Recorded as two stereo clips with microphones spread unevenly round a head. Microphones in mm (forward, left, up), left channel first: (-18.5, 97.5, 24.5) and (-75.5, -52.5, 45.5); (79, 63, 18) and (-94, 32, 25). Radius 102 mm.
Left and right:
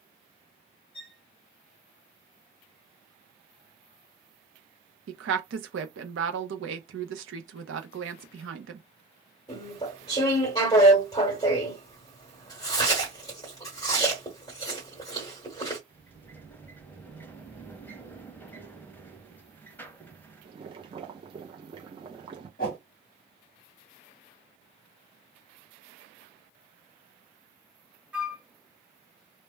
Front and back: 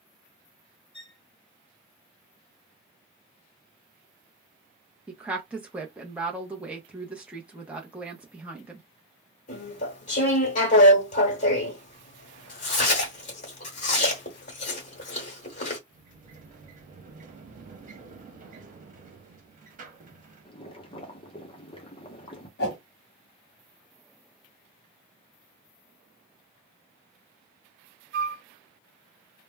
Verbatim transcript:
He cracked his whip and rattled away through the streets without a glance behind him. Chewing Apple, Part three.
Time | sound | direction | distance
0.9 | a violin | 35° left | 0.8 m
5.1 | a woman speaking | 85° right | 0.5 m
9.5 | chewing | 5° right | 1.1 m
15.9 | a sliding door | 150° left | 0.8 m
20.4 | boiling | 45° right | 0.6 m
22.6 | a whoosh | 20° left | 0.9 m
28.1 | a flute | 165° left | 0.8 m